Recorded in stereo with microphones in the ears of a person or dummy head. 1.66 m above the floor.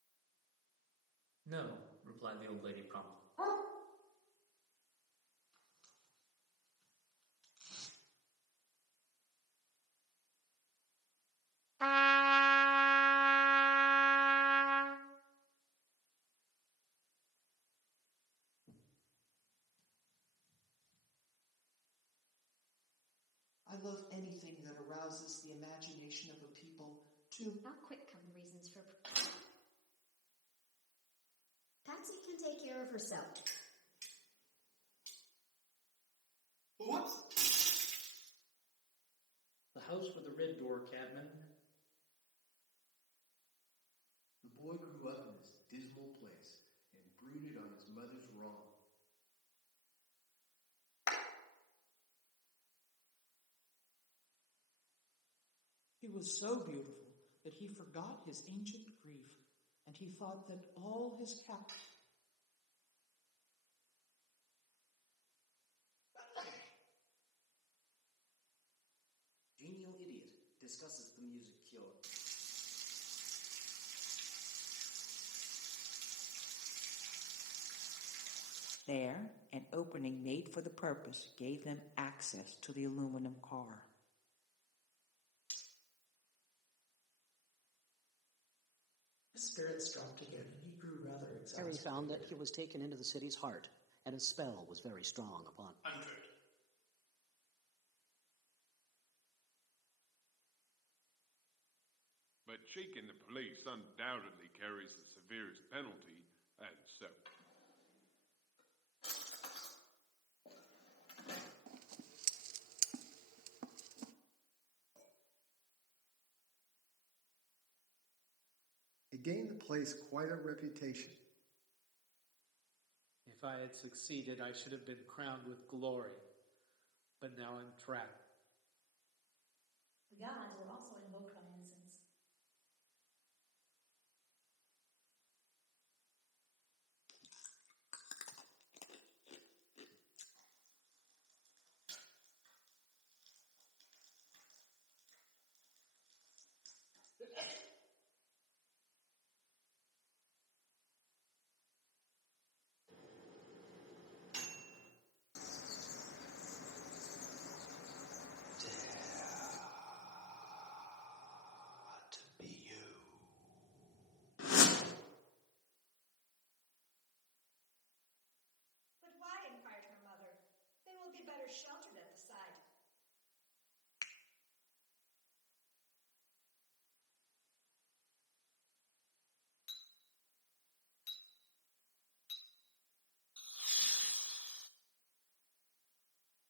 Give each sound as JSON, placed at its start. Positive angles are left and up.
{"t": 1.4, "sound": "a man speaking", "side_deg": -75, "distance_m": 1.8}
{"t": 3.4, "sound": "a dog barking", "side_deg": 10, "distance_m": 5.5}
{"t": 5.5, "sound": "tearing paper", "side_deg": 5, "distance_m": 4.5}
{"t": 11.8, "sound": "a trumpet", "side_deg": 0, "distance_m": 1.0}
{"t": 18.7, "sound": "tearing paper", "side_deg": 40, "distance_m": 2.5}
{"t": 23.7, "sound": "a woman speaking", "side_deg": 25, "distance_m": 2.5}
{"t": 27.6, "sound": "a woman speaking", "side_deg": 5, "distance_m": 2.5}
{"t": 29.0, "sound": "a thud", "side_deg": -10, "distance_m": 4.5}
{"t": 31.9, "sound": "a woman speaking", "side_deg": 80, "distance_m": 1.9}
{"t": 33.4, "sound": "crushing", "side_deg": 5, "distance_m": 7.0}
{"t": 36.8, "sound": "breaking glass", "side_deg": -35, "distance_m": 2.0}
{"t": 39.8, "sound": "a man speaking", "side_deg": 60, "distance_m": 2.0}
{"t": 44.4, "sound": "a man speaking", "side_deg": 50, "distance_m": 2.5}
{"t": 51.1, "sound": "a clap", "side_deg": 75, "distance_m": 3.0}
{"t": 56.0, "sound": "a woman speaking", "side_deg": 45, "distance_m": 1.2}
{"t": 61.7, "sound": "cutlery clinking", "side_deg": -15, "distance_m": 6.0}
{"t": 66.2, "sound": "a sneeze", "side_deg": 25, "distance_m": 2.5}
{"t": 69.6, "sound": "a man speaking", "side_deg": 60, "distance_m": 1.8}
{"t": 72.0, "sound": "a running tap", "side_deg": -55, "distance_m": 1.2}
{"t": 78.9, "sound": "a woman speaking", "side_deg": 45, "distance_m": 0.6}
{"t": 85.5, "sound": "breaking glass", "side_deg": 10, "distance_m": 4.5}
{"t": 89.3, "sound": "a woman speaking", "side_deg": 65, "distance_m": 3.0}
{"t": 91.6, "sound": "a man speaking", "side_deg": -20, "distance_m": 0.6}
{"t": 95.8, "sound": "a man speaking", "side_deg": 45, "distance_m": 3.5}
{"t": 102.5, "sound": "a man speaking", "side_deg": -5, "distance_m": 0.7}
{"t": 107.2, "sound": "a drawer", "side_deg": 40, "distance_m": 1.7}
{"t": 111.7, "sound": "scissors", "side_deg": -50, "distance_m": 0.5}
{"t": 115.0, "sound": "a clink", "side_deg": 0, "distance_m": 7.0}
{"t": 119.1, "sound": "a man speaking", "side_deg": -50, "distance_m": 0.8}
{"t": 123.3, "sound": "a man speaking", "side_deg": -30, "distance_m": 0.9}
{"t": 130.1, "sound": "a woman speaking", "side_deg": -15, "distance_m": 6.0}
{"t": 137.1, "sound": "chewing", "side_deg": 45, "distance_m": 0.7}
{"t": 140.3, "sound": "frying", "side_deg": -30, "distance_m": 5.0}
{"t": 147.2, "sound": "a sneeze", "side_deg": -5, "distance_m": 6.5}
{"t": 152.9, "sound": "a microwave", "side_deg": -5, "distance_m": 7.0}
{"t": 155.3, "sound": "a bird", "side_deg": 75, "distance_m": 1.0}
{"t": 158.6, "sound": "whispering", "side_deg": -5, "distance_m": 5.0}
{"t": 164.4, "sound": "a whoosh", "side_deg": 80, "distance_m": 1.1}
{"t": 169.0, "sound": "a woman speaking", "side_deg": -35, "distance_m": 3.5}
{"t": 174.0, "sound": "a finger snap", "side_deg": 20, "distance_m": 0.6}
{"t": 179.7, "sound": "a clink", "side_deg": 50, "distance_m": 1.3}
{"t": 183.4, "sound": "laughter", "side_deg": 5, "distance_m": 0.5}